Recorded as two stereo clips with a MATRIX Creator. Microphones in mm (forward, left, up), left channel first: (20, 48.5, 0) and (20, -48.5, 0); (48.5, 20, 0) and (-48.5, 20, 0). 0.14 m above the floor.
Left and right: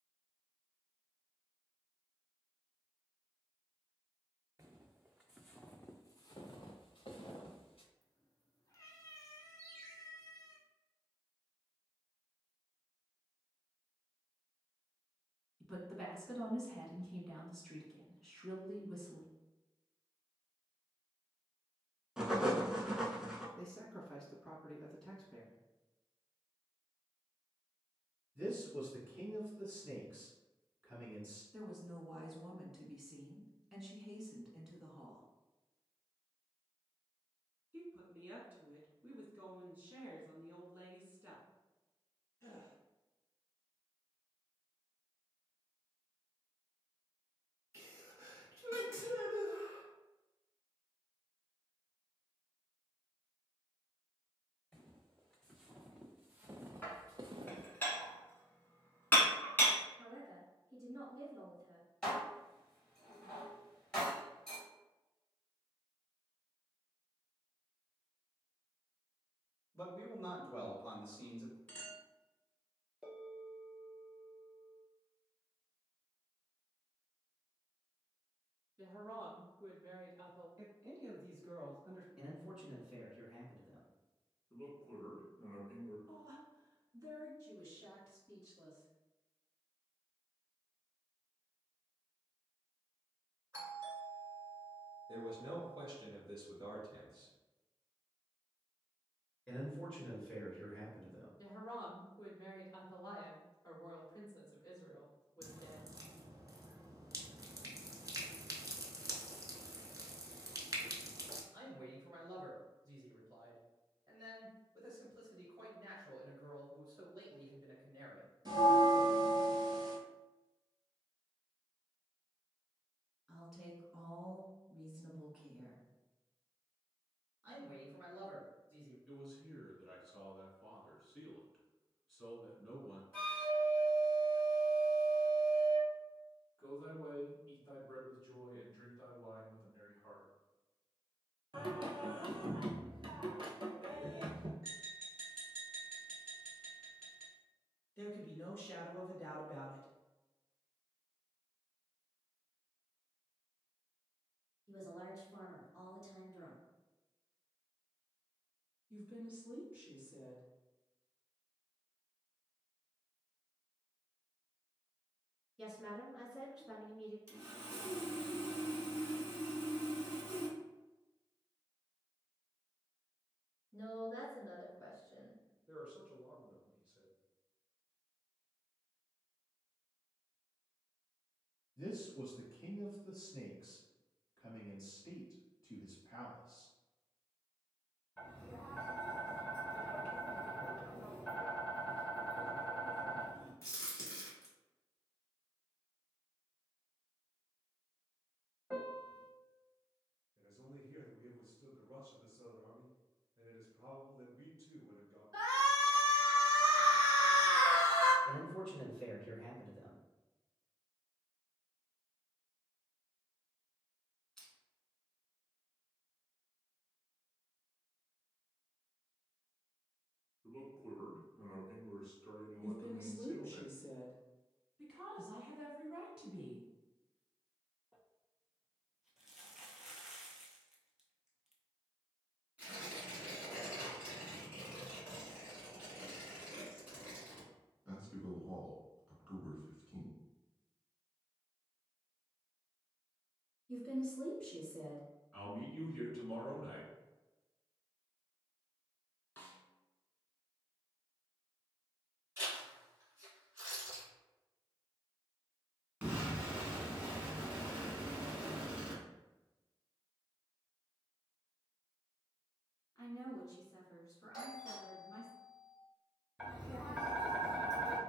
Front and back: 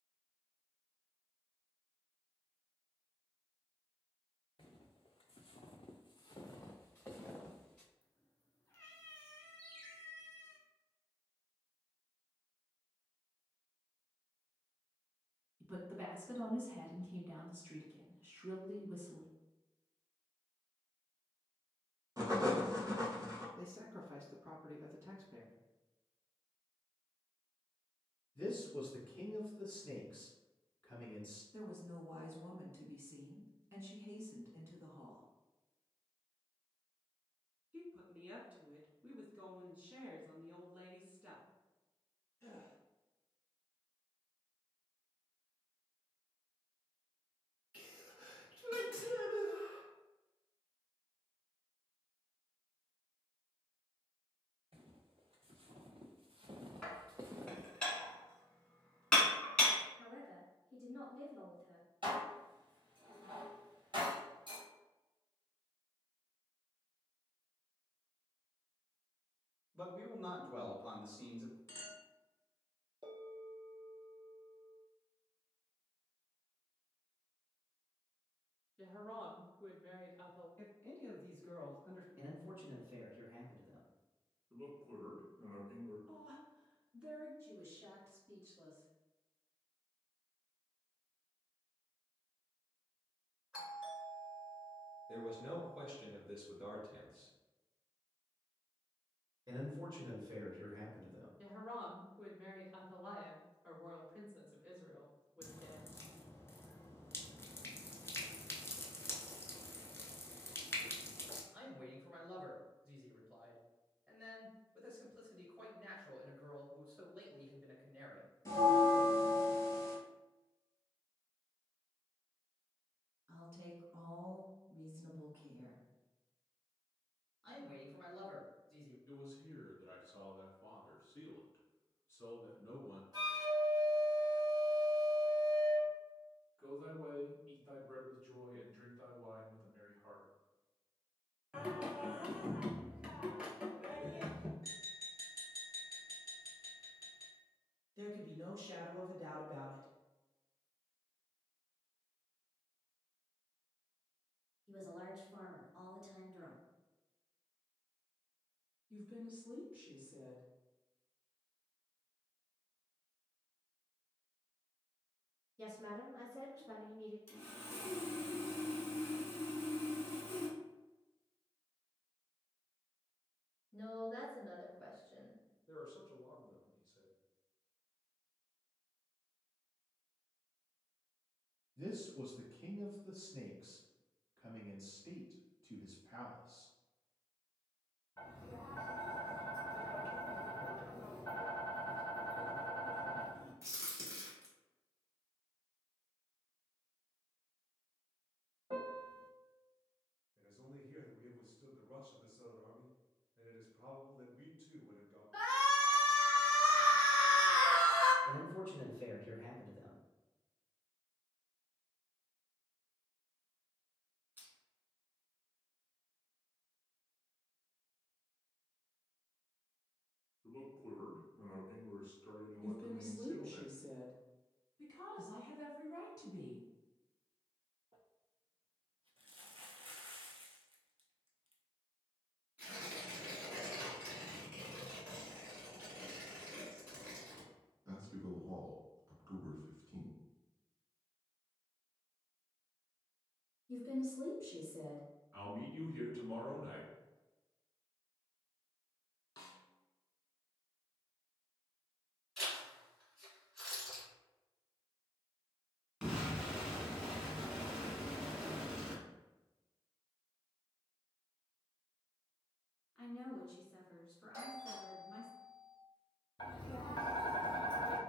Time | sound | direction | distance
4.6 | footsteps | 30° right | 0.8 m
8.0 | a cat meowing | 55° left | 0.6 m
9.6 | a ringtone | 65° left | 0.7 m
15.6 | a woman speaking | 175° left | 1.0 m
22.2 | writing | 170° right | 0.7 m
23.6 | a man speaking | 165° left | 1.2 m
28.4 | a man speaking | 60° right | 1.4 m
31.5 | a woman speaking | 170° right | 1.1 m
37.7 | a woman speaking | 130° right | 1.1 m
42.4 | a gasp | 50° left | 1.4 m
47.7 | a sneeze | 115° right | 1.4 m
54.7 | footsteps | 165° left | 1.4 m
56.8 | dishes clattering | 65° left | 0.8 m
60.0 | a man speaking | 105° right | 1.7 m
62.0 | dishes clattering | 170° left | 1.6 m
69.7 | a man speaking | 120° left | 1.8 m
71.7 | a clink | 25° left | 1.1 m
73.0 | a bell | 175° right | 1.0 m
78.8 | a woman speaking | 80° right | 1.6 m
80.6 | a man speaking | 55° right | 1.3 m
82.1 | a man speaking | 165° right | 1.2 m
84.5 | a man speaking | 110° left | 1.6 m
86.1 | a woman speaking | 110° right | 1.3 m
87.4 | a woman speaking | 140° left | 1.9 m
93.5 | a doorbell | 115° right | 1.8 m
95.1 | a man speaking | 110° right | 1.4 m
99.5 | a man speaking | 165° left | 1.7 m
101.4 | a woman speaking | 110° left | 1.6 m
105.4 | dripping | 55° right | 0.6 m
111.5 | a man speaking | 115° right | 1.6 m
118.5 | a bell | 55° right | 0.9 m
123.3 | a woman speaking | 175° right | 1.2 m
127.4 | a man speaking | 85° right | 1.5 m
129.1 | a man speaking | 5° left | 1.5 m
133.1 | a flute | 155° left | 1.9 m
136.6 | a man speaking | 105° left | 1.5 m
141.5 | singing | 100° right | 0.7 m
144.6 | tapping | 10° left | 1.5 m
148.0 | a man speaking | 145° left | 1.6 m
154.7 | a woman speaking | 100° left | 1.5 m
158.9 | a woman speaking | 130° right | 1.5 m
165.6 | a woman speaking | 170° right | 1.7 m
167.3 | sawing | 45° right | 1.2 m
173.7 | a woman speaking | 85° left | 1.9 m
175.7 | a man speaking | 25° right | 1.2 m
181.8 | a man speaking | 135° left | 1.6 m
188.2 | tapping | 25° left | 1.5 m
193.6 | a crack | 135° left | 1.3 m
198.7 | a piano | 170° right | 1.2 m
200.4 | a man speaking | 120° right | 1.5 m
205.3 | a shout | 95° right | 1.2 m
208.2 | a man speaking | 25° left | 1.7 m
214.4 | crushing | 165° left | 1.0 m
220.4 | a man speaking | 10° right | 1.1 m
222.6 | a woman speaking | 70° left | 1.1 m
224.8 | a woman speaking | 20° right | 1.7 m
227.9 | crumpling | 175° right | 0.7 m
232.6 | tearing paper | 140° right | 1.6 m
237.8 | a man speaking | 160° right | 1.7 m
243.7 | a woman speaking | 20° left | 1.2 m
245.3 | a man speaking | 165° left | 1.9 m
249.4 | a snare drum | 30° left | 0.6 m
252.4 | a zipper | 90° right | 1.5 m
256.0 | an explosion | 115° right | 1.0 m
262.9 | a woman speaking | 80° left | 1.7 m
264.3 | a doorbell | 170° right | 1.6 m
266.4 | tapping | 10° right | 0.8 m